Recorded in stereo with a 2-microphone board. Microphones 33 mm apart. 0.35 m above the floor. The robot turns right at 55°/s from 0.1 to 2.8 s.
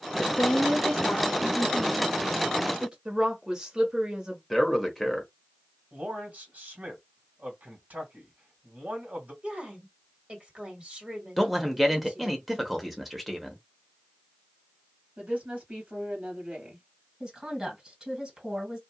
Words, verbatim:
The same little thought he continued, but the rock was slippery as a derelict. Lawrence Smith of Kentucky, one of the... Good, exclaimed shrewd. Don't let him get into any difficulties, Mister Stephen. But this must be for another day. His conduct to his poor was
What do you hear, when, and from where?
0.2 s a woman speaking: 85° left, 1.1 m; by 3.0 s 135° right, 1.1 m
3.0 s a woman speaking: 15° right (ahead or behind), 0.9 m
4.5 s a man speaking: 5° left (ahead or behind), 0.9 m
5.9 s a man speaking: 55° right (ahead or behind), 1.8 m
9.4 s a woman speaking: 40° right (ahead or behind), 1.9 m
11.4 s a man speaking: centre (ahead or behind), 0.8 m
15.2 s a woman speaking: 50° right (ahead or behind), 1.8 m
17.2 s a woman speaking: 25° right (ahead or behind), 2.0 m